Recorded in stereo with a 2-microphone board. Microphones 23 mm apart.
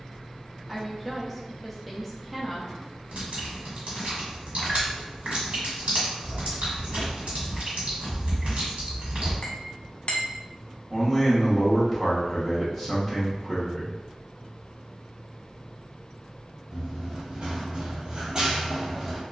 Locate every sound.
0.7 s a woman speaking: centre (ahead or behind), 0.6 m
3.1 s dripping: 75° right (ahead or behind), 1.5 m
9.4 s a clink: 50° left (ahead or behind), 0.6 m
10.9 s a man speaking: centre (ahead or behind), 0.7 m
16.7 s running footsteps: 50° right (ahead or behind), 1.4 m; by 19.2 s 15° right (ahead or behind), 1.2 m